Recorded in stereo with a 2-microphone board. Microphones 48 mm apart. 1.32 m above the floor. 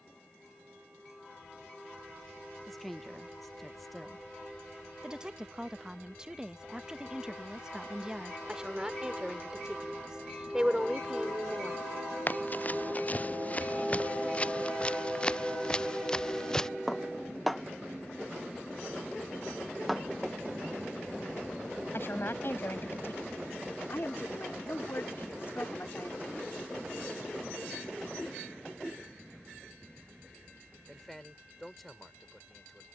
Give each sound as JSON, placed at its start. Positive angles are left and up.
{"t": 2.7, "sound": "a woman speaking", "side_deg": 5}
{"t": 5.0, "sound": "a woman speaking", "side_deg": -15}
{"t": 8.5, "sound": "a woman speaking", "side_deg": -15}
{"t": 12.3, "sound": "running footsteps", "side_deg": 40}
{"t": 16.9, "sound": "dishes clattering", "side_deg": 0}
{"t": 21.9, "sound": "a woman speaking", "side_deg": 55}
{"t": 23.9, "sound": "a woman speaking", "side_deg": 55}
{"t": 30.9, "sound": "a man speaking", "side_deg": 5}